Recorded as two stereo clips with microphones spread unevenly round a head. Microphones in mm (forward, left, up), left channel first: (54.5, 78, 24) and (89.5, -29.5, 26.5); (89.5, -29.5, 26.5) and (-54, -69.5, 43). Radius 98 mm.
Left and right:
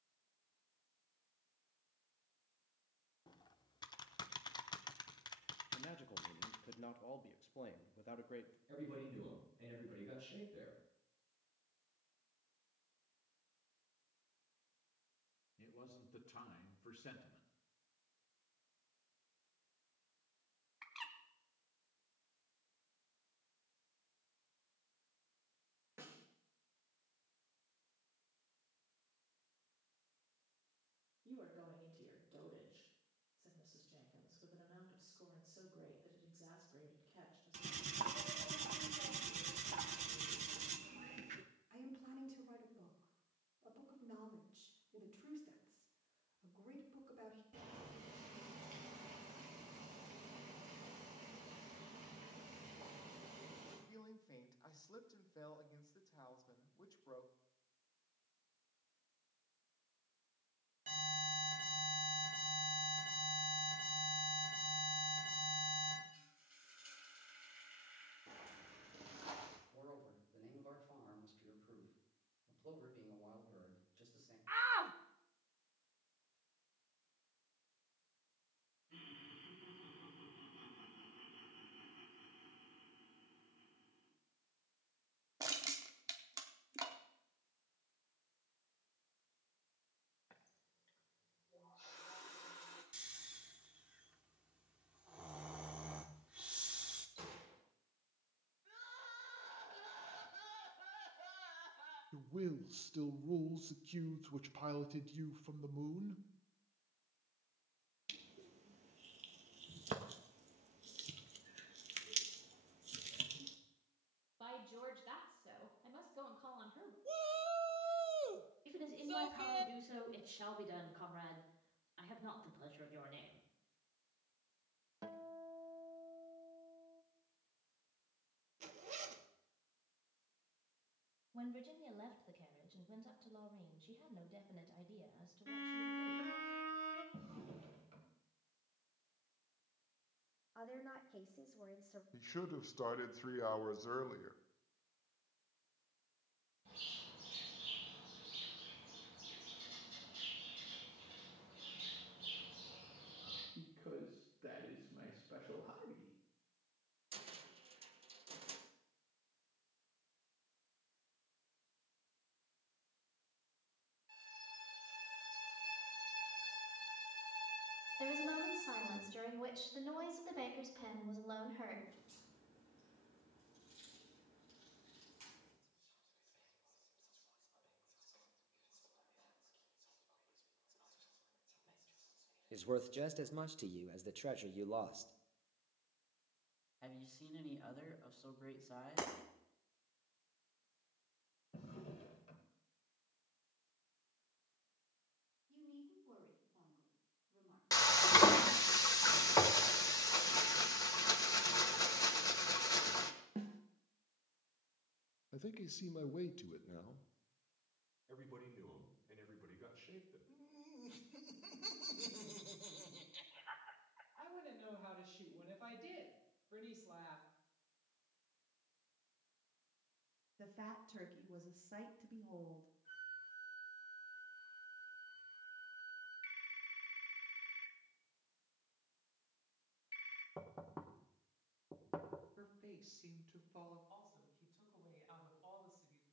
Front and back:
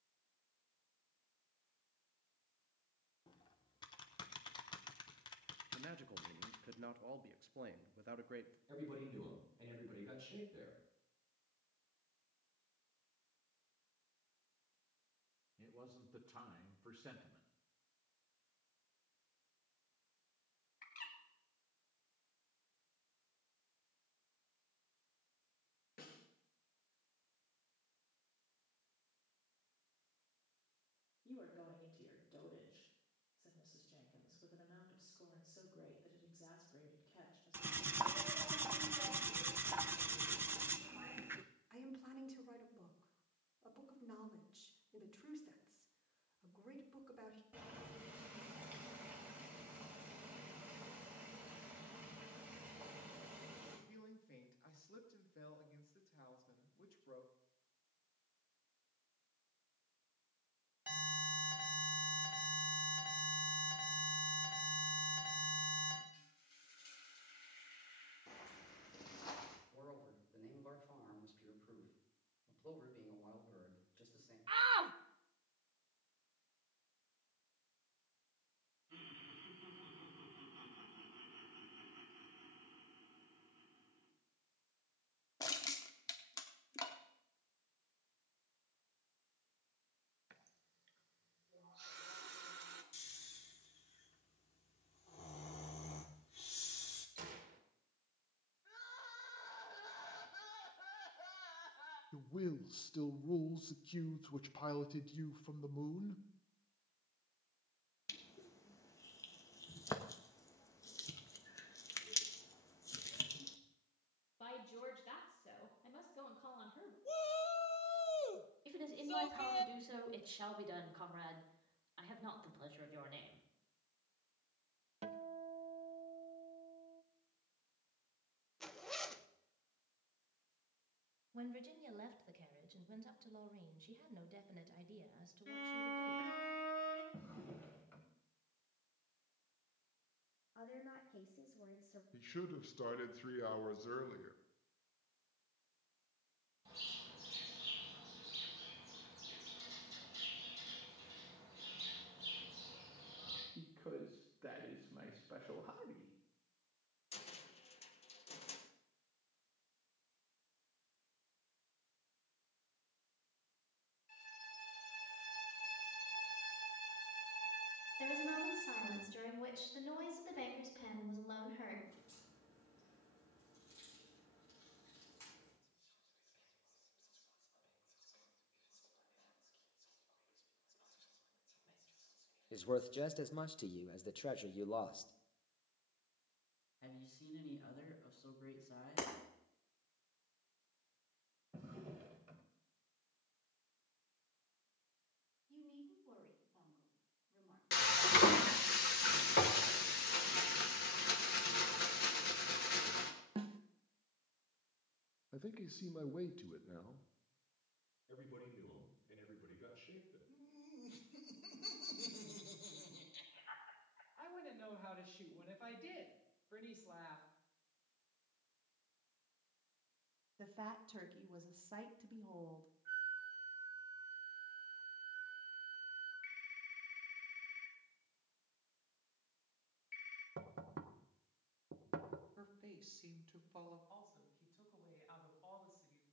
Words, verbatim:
The magical meaning could not all be explained without a great I am planning to write a book, a book of knowledge in the true sense, a great book about. Feeling faint, I slipped and fell against the talisman, which broke. Moreover, the name of our farm was pure proof. A plover being a wild bird, just the same. Ah! The will still rules the cubes which piloted you from the moon? By George, that's so. I must go and call on her. Woo! If it is in my power to do so, it shall be done, comrade. I have not the pleasure of your name. When Virginia left the carriage and went up to Laureen, she had no definite idea as to what she would do. Are there not cases where in sur- He should have started three hours earlier. Because that is my special hobby. There was a moment's silence during which the noise of the banker's pen was alone heard. Is worth just as much to you as the treasure you lost. Have you seen any other of so great size? You needn't worry, Bungle. Remarked. I think I see my way to it now. Everybody knew him, and everybody got shaped him. I wouldn't know how to shoot one if I did. Pretty slap. The fat turkey was a sight to behold. Her face seemed to fall. Also, he took away out of all the cities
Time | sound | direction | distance
3.3 | typing on a keyboard | 65° left | 0.6 m
5.7 | a man speaking | 155° left | 0.6 m
8.7 | a man speaking | 100° right | 9 m
15.6 | a man speaking | 115° left | 1.2 m
20.8 | a bird | 15° left | 1.4 m
26.0 | a snare drum | 5° right | 1.9 m
31.2 | a woman speaking | 45° right | 3 m
37.5 | cutlery clinking | 95° right | 0.6 m
41.7 | a woman speaking | 75° right | 3 m
47.5 | boiling | 85° right | 4 m
53.9 | a man speaking | 50° left | 1.6 m
60.9 | an alarm | 85° right | 6.5 m
66.1 | frying | 5° left | 5.5 m
68.3 | footsteps | 50° right | 3.5 m
69.7 | a man speaking | 65° right | 6.5 m
74.5 | a shout | 125° right | 0.6 m
78.9 | laughter | 100° right | 6.5 m
85.4 | crushing | 45° right | 0.9 m
90.3 | a running tap | 175° right | 0.9 m
92.9 | snoring | straight ahead | 0.9 m
97.2 | a gunshot | 130° right | 1.4 m
98.7 | crying | 50° right | 2.0 m
102.1 | a man speaking | 40° right | 1.0 m
108.1 | crushing | 55° right | 1.1 m
114.4 | a woman speaking | 30° right | 1.9 m
117.0 | a shout | 35° right | 1.1 m
118.7 | a woman speaking | 105° right | 2.5 m
125.0 | a guitar | 125° right | 0.7 m
128.6 | a zipper | 75° right | 0.6 m
131.3 | a woman speaking | 135° right | 1.6 m
135.5 | a violin | 10° right | 4 m
137.1 | a drawer | 65° right | 1.7 m
140.6 | a woman speaking | 20° left | 1.3 m
142.1 | a man speaking | 45° left | 0.9 m
146.7 | a bird | 100° right | 9.5 m
153.6 | a man speaking | 90° right | 2 m
157.1 | a cupboard door | 35° right | 0.9 m
164.1 | a violin | 20° right | 5 m
168.0 | a woman speaking | 20° right | 7.5 m
171.8 | a crack | 60° right | 8.5 m
175.6 | whispering | 35° right | 6 m
182.5 | a man speaking | 40° right | 0.8 m
186.8 | a man speaking | 20° left | 3 m
189.0 | breaking glass | 35° right | 2.5 m
191.5 | a drawer | 130° left | 1.4 m
195.5 | a woman speaking | 65° right | 8.5 m
197.7 | frying | 45° left | 1.3 m
203.3 | a snare drum | 120° right | 0.7 m
205.3 | a man speaking | 95° left | 0.8 m
208.1 | a man speaking | 10° right | 7 m
210.3 | laughter | 5° left | 5 m
214.2 | a woman speaking | 65° right | 5 m
220.4 | a woman speaking | 110° right | 1.7 m
222.8 | a flute | 90° right | 5.5 m
226.2 | a phone ringing | 65° left | 1.4 m
230.4 | knocking | 160° right | 0.7 m
232.4 | a woman speaking | 110° right | 2 m
233.9 | a woman speaking | 55° right | 9.5 m